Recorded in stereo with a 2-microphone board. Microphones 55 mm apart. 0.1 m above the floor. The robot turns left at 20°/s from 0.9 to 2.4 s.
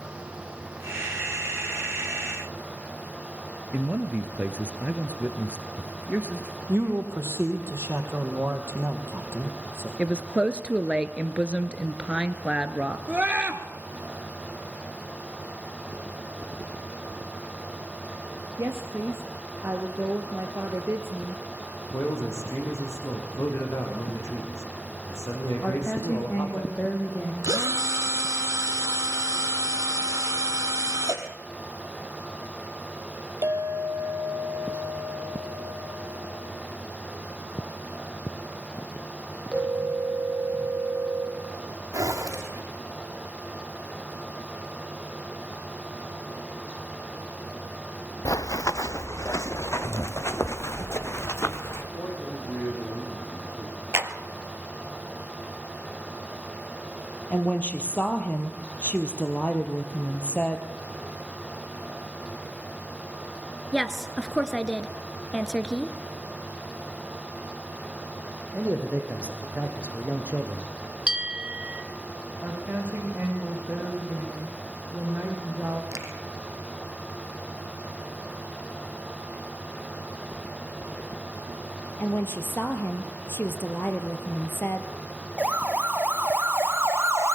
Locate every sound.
3.7 s a man speaking: 30° right (ahead or behind), 1.8 m
6.7 s a man speaking: 45° right (ahead or behind), 4 m
10.0 s a woman speaking: 20° right (ahead or behind), 1.3 m
13.1 s a scream: 25° right (ahead or behind), 1.5 m
18.6 s a woman speaking: 50° right (ahead or behind), 1.9 m
21.9 s a man speaking: 65° left (ahead or behind), 6 m
25.6 s a woman speaking: 35° left (ahead or behind), 5 m
27.4 s a drill: 70° right (ahead or behind), 2 m
33.4 s a clink: 50° right (ahead or behind), 2 m
39.5 s a phone ringing: 15° right (ahead or behind), 10 m
41.9 s a zipper: 85° right, 6.5 m
48.2 s running footsteps: 90° left, 0.7 m; by 51.8 s 55° left (ahead or behind), 3 m
51.9 s a man speaking: 75° left (ahead or behind), 6 m
53.9 s a clap: 50° right (ahead or behind), 1.6 m
57.3 s a woman speaking: 25° left (ahead or behind), 3 m
63.7 s a woman speaking: 5° left (ahead or behind), 1.4 m
68.5 s a man speaking: 25° right (ahead or behind), 4 m
71.1 s a bell: 20° right (ahead or behind), 1.2 m
72.4 s a woman speaking: 30° right (ahead or behind), 7.5 m
75.9 s a finger snap: 65° right (ahead or behind), 3 m
82.0 s a woman speaking: 40° left (ahead or behind), 2 m
85.4 s a siren: 25° right (ahead or behind), 4 m; by 87.4 s 55° right (ahead or behind), 4 m